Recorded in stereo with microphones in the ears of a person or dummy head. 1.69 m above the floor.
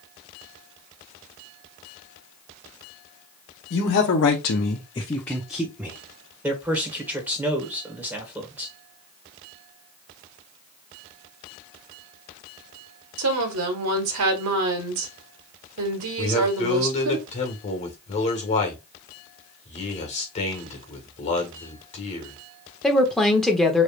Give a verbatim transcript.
You have a right to me if you can keep me. Their persecutrix knows of this affluence. Some of them once had minds, and these are the most... We have builded a temple with pillars white. Ye have stained it with blood and tears. They were playing together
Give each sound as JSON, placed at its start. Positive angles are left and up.
{"t": 3.7, "sound": "a man speaking", "side_deg": 55, "distance_m": 1.3}
{"t": 6.4, "sound": "a man speaking", "side_deg": -10, "distance_m": 1.6}
{"t": 13.2, "sound": "a woman speaking", "side_deg": -75, "distance_m": 1.5}
{"t": 16.2, "sound": "a man speaking", "side_deg": 35, "distance_m": 1.6}
{"t": 22.8, "sound": "a woman speaking", "side_deg": 0, "distance_m": 1.0}